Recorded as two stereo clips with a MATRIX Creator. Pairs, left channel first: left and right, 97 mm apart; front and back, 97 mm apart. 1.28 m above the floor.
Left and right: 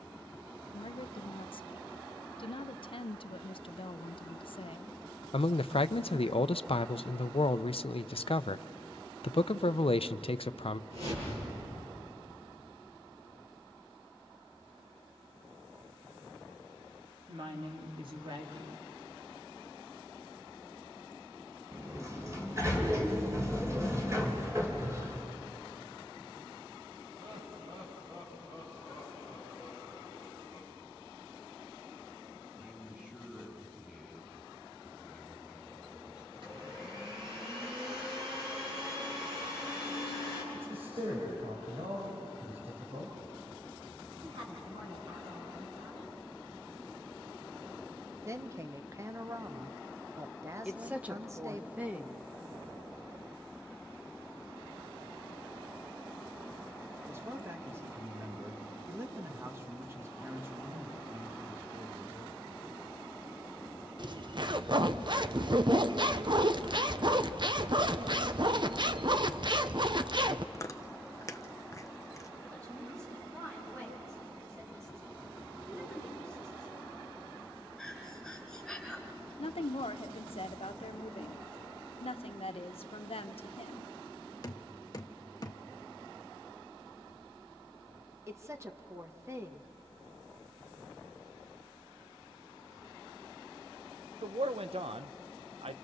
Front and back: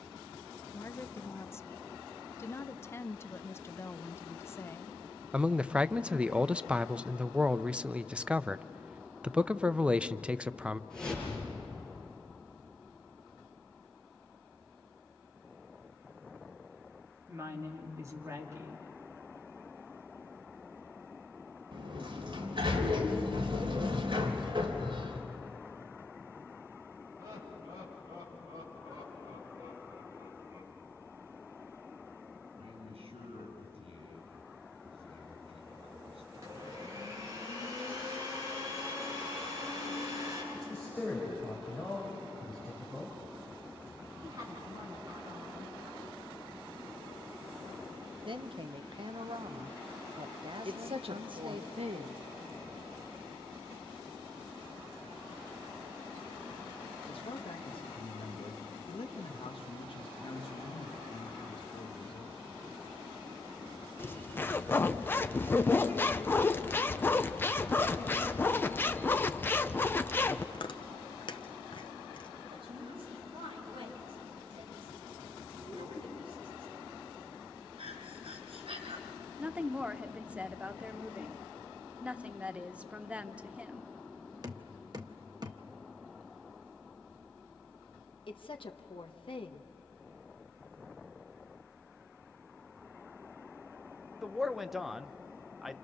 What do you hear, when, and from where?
0.7 s a woman speaking: 65° left, 0.6 m
5.3 s a man speaking: 100° left, 0.6 m
10.9 s a whoosh: 85° right, 9.5 m
17.3 s a woman speaking: 120° right, 3 m
21.7 s a sliding door: 150° right, 3.5 m
27.2 s laughter: 125° right, 8.5 m
32.5 s a man speaking: 165° right, 8 m
36.3 s a blender: 125° right, 8.5 m
40.5 s a man speaking: 90° right, 5.5 m
44.2 s a woman speaking: 125° right, 10 m
48.2 s a woman speaking: 150° right, 0.8 m
50.6 s a woman speaking: 165° right, 1.4 m
57.1 s a man speaking: 25° right, 1.4 m
64.0 s a zipper: 65° right, 0.7 m
70.5 s chewing: 30° left, 0.8 m
72.5 s a woman speaking: 150° right, 8 m
77.8 s breathing: 175° left, 3.5 m
79.4 s a woman speaking: 100° left, 1.0 m
84.4 s knocking: 135° left, 1.0 m
88.3 s a woman speaking: 30° right, 1.2 m
94.2 s a man speaking: 95° right, 0.6 m